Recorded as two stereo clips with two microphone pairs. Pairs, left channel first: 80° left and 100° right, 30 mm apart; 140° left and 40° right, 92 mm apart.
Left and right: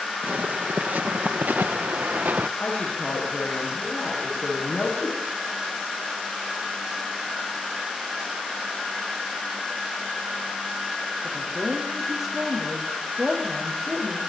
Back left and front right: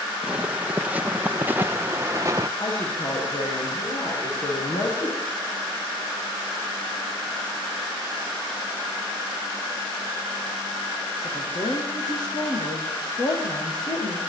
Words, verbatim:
I should call it very impolite if there's no... If you think you can stand it, go ahead and sit me.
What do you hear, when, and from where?
0.2 s footsteps: 115° right, 2 m; by 2.5 s 85° right, 0.7 m
2.6 s a woman speaking: 115° left, 7.5 m
5.0 s a whoosh: 120° left, 9.5 m
11.2 s a woman speaking: 175° right, 7 m